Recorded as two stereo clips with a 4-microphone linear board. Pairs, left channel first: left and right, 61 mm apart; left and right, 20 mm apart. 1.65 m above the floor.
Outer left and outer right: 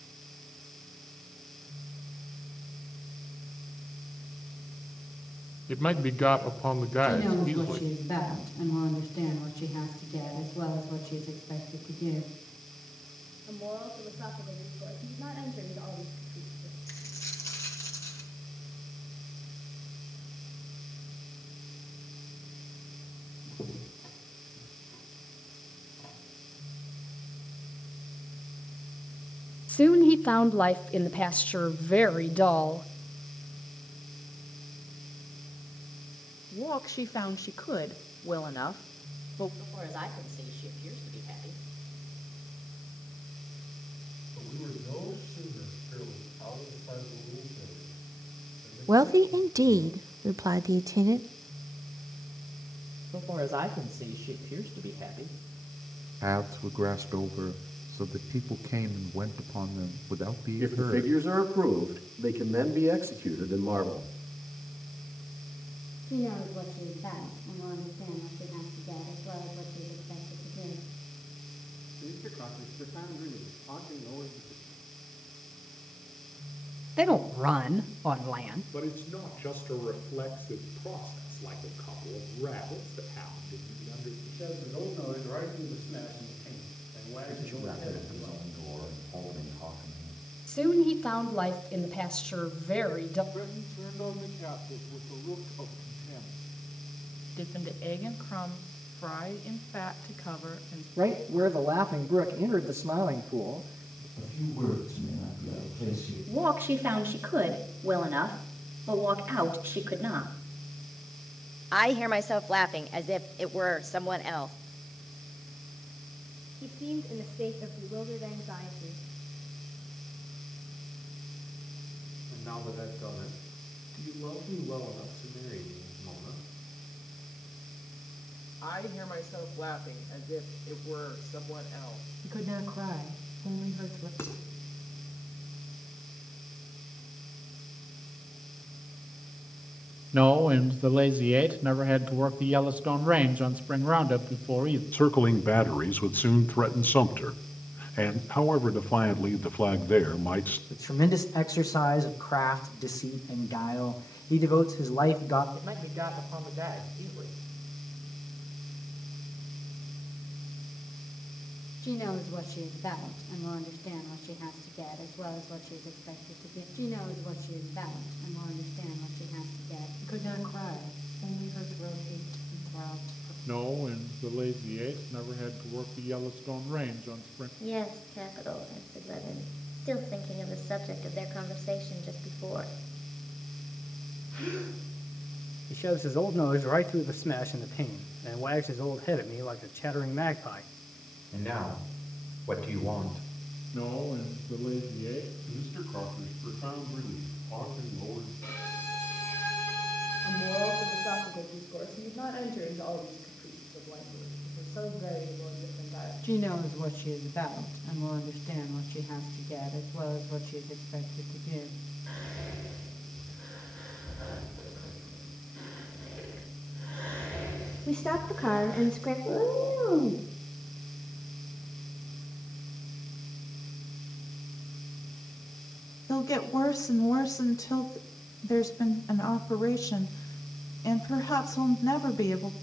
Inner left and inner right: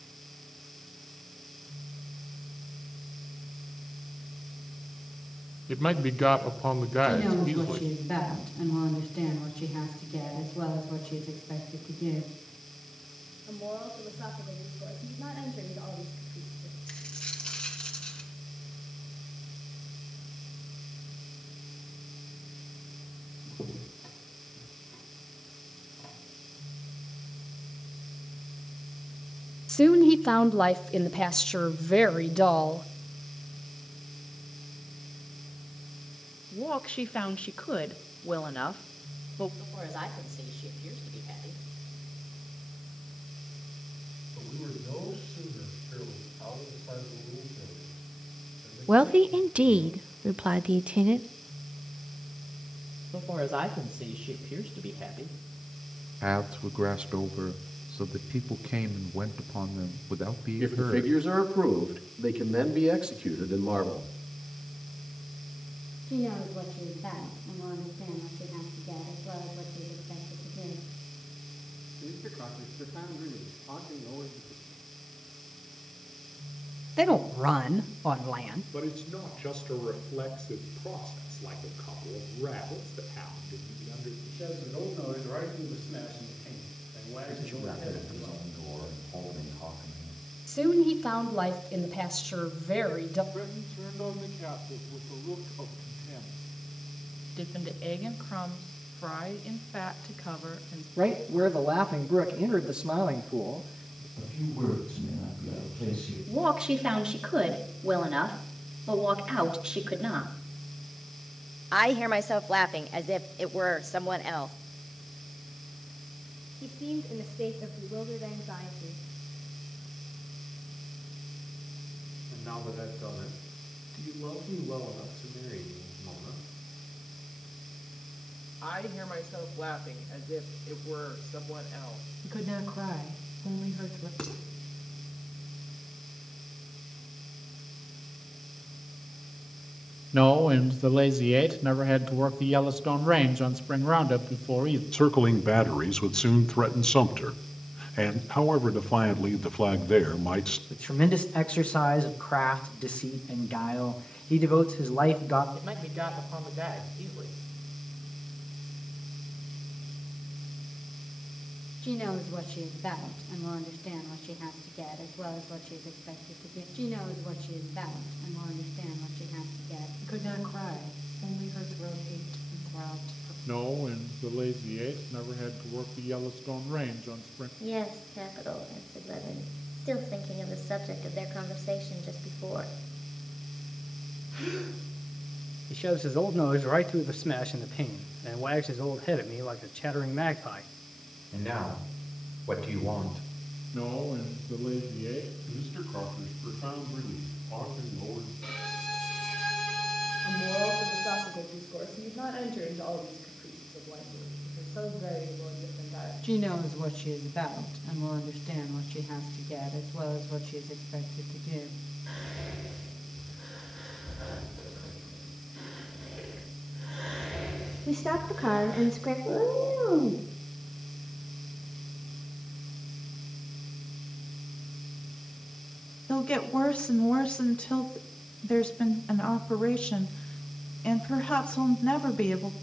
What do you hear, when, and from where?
5.7 s a man speaking: 20° left (ahead or behind), 0.9 m
7.0 s a woman speaking: 85° left, 4 m
13.5 s a woman speaking: 25° right (ahead or behind), 2.5 m
16.9 s a dropped coin: 55° left (ahead or behind), 3.5 m
23.4 s a crack: 70° left (ahead or behind), 3.5 m
29.7 s a woman speaking: 25° left (ahead or behind), 0.6 m
36.5 s a woman speaking: 70° left (ahead or behind), 0.8 m
39.6 s a woman speaking: 20° right (ahead or behind), 3.5 m
44.4 s a man speaking: 60° left (ahead or behind), 9 m
48.9 s a woman speaking: 70° right (ahead or behind), 0.5 m
53.1 s a woman speaking: 70° right (ahead or behind), 1.3 m
56.2 s a man speaking: 65° right (ahead or behind), 0.8 m
60.6 s a man speaking: 45° right (ahead or behind), 2.5 m
66.1 s a woman speaking: 60° left (ahead or behind), 2.5 m
72.0 s a man speaking: 50° left (ahead or behind), 3 m
77.0 s a woman speaking: 15° right (ahead or behind), 1.0 m
78.7 s a man speaking: 35° left (ahead or behind), 4.5 m
84.2 s a man speaking: 40° left (ahead or behind), 5 m
87.3 s a man speaking: 25° right (ahead or behind), 5.5 m
90.5 s a woman speaking: 15° left (ahead or behind), 2.5 m
93.3 s a man speaking: 70° left (ahead or behind), 3.5 m
97.4 s a woman speaking: 35° left (ahead or behind), 1.3 m
101.0 s a man speaking: 70° right (ahead or behind), 1.5 m
104.2 s a man speaking: 65° left (ahead or behind), 7 m
106.3 s a woman speaking: 35° right (ahead or behind), 3.5 m
111.7 s a woman speaking: centre (ahead or behind), 0.6 m
116.6 s a woman speaking: 20° right (ahead or behind), 1.4 m
122.3 s a man speaking: 40° left (ahead or behind), 5.5 m
128.6 s a woman speaking: 75° left (ahead or behind), 2.5 m
132.2 s a woman speaking: 50° right (ahead or behind), 1.7 m
134.2 s dishes clattering: 50° left (ahead or behind), 3 m
140.1 s a man speaking: 25° right (ahead or behind), 1.3 m
144.9 s a man speaking: 30° left (ahead or behind), 1.0 m
150.7 s a man speaking: 80° left, 1.6 m
155.5 s a man speaking: 50° right (ahead or behind), 5.5 m
161.8 s a woman speaking: 70° left (ahead or behind), 2.5 m
166.7 s a woman speaking: 60° left (ahead or behind), 2.5 m
170.0 s a woman speaking: 70° left (ahead or behind), 3.5 m
173.4 s a man speaking: 20° right (ahead or behind), 0.9 m
177.6 s a woman speaking: 15° left (ahead or behind), 2.5 m
184.3 s a gasp: 20° left (ahead or behind), 9.5 m
185.7 s a man speaking: 45° left (ahead or behind), 0.9 m
191.3 s a man speaking: 25° left (ahead or behind), 6 m
193.7 s a man speaking: 85° left, 2.5 m
195.5 s a man speaking: 35° left (ahead or behind), 8.5 m
198.4 s a violin: 40° left (ahead or behind), 5.5 m
200.2 s a woman speaking: 70° left (ahead or behind), 6 m
206.2 s a woman speaking: 40° left (ahead or behind), 1.9 m
212.1 s whispering: 25° left (ahead or behind), 6 m
217.9 s a woman speaking: 15° left (ahead or behind), 1.6 m
219.2 s a cat meowing: 50° left (ahead or behind), 2.5 m
226.1 s a woman speaking: 75° left (ahead or behind), 1.9 m